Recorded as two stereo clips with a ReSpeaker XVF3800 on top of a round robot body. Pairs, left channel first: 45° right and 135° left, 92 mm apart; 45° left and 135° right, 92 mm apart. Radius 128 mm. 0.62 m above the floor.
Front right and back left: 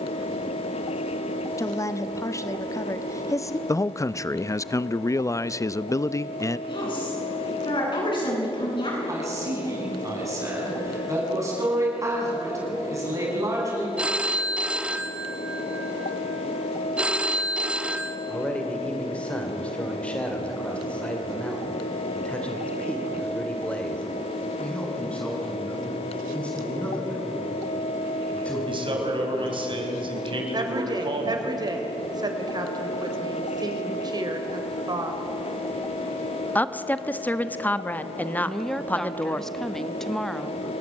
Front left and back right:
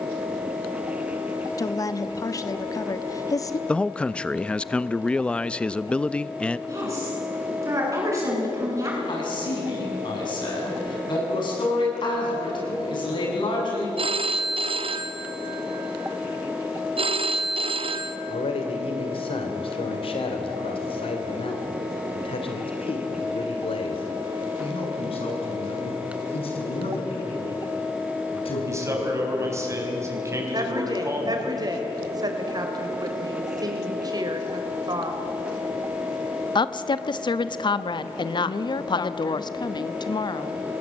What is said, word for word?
Dolan had partially recovered. His the whole country has come to realize his ability and yes, there are over seventy coming out. I see, I said, that your story as written is laid largely. Already the evening sun was throwing shadows across the side of the mountain and touching its peak with a ruddy blaze. I helped himself from the instantly another video. Until he suffered over my sins and came to every the day, call. Every day, said the captain with me, seeming cheered at the thought. Up stepped the servant's comrade and knocked upon the door. Coming tomorrow.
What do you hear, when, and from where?
1.6 s a woman speaking: 5° left, 1.3 m
3.7 s a man speaking: 25° right, 0.6 m
6.7 s a woman speaking: 75° right, 9 m
9.1 s a man speaking: 80° left, 8 m
14.0 s a phone ringing: 145° right, 1.1 m
18.3 s a man speaking: 35° left, 2.5 m
24.6 s a man speaking: 35° left, 6.5 m
28.7 s a man speaking: 165° left, 4.5 m
30.5 s a woman speaking: straight behind, 3.5 m
36.5 s a woman speaking: 25° left, 1.0 m
38.4 s a woman speaking: 40° left, 1.3 m